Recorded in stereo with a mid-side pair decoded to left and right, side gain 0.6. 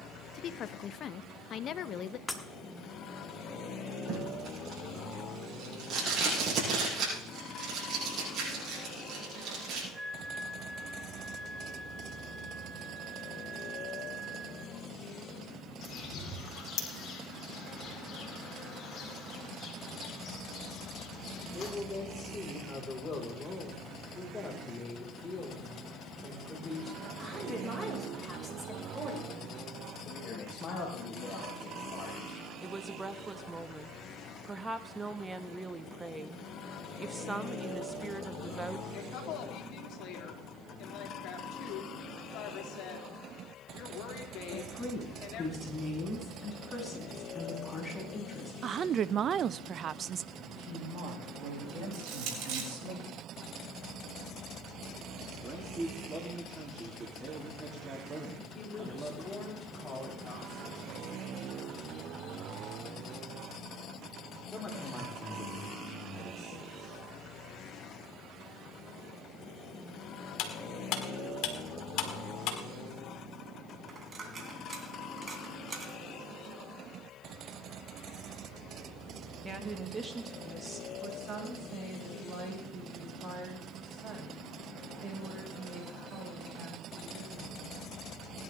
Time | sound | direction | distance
0.3 | a woman speaking | 50° left | 0.8 m
2.3 | breaking glass | 10° left | 1.3 m
4.1 | tape being pulled | 45° right | 7 m
9.9 | a flute | 15° right | 1.9 m
15.8 | a bird | 45° left | 3.5 m
21.5 | a man speaking | 25° left | 4.5 m
27.2 | a woman speaking | 5° right | 5.5 m
30.1 | a man speaking | 35° left | 4 m
32.6 | a woman speaking | 15° right | 1.1 m
38.9 | a woman speaking | 65° left | 3.5 m
44.5 | a woman speaking | 15° left | 9 m
48.6 | a woman speaking | 45° right | 0.5 m
50.3 | a woman speaking | 55° right | 6 m
51.9 | crushing | 60° right | 5.5 m
55.4 | a man speaking | 20° right | 3 m
58.5 | a woman speaking | 20° left | 9 m
64.5 | a man speaking | 15° left | 3.5 m
70.4 | cutlery clinking | 70° left | 1.9 m
73.9 | a dropped coin | 25° right | 2.5 m
79.4 | a woman speaking | 20° right | 2 m
81.0 | a woman speaking | 30° right | 10 m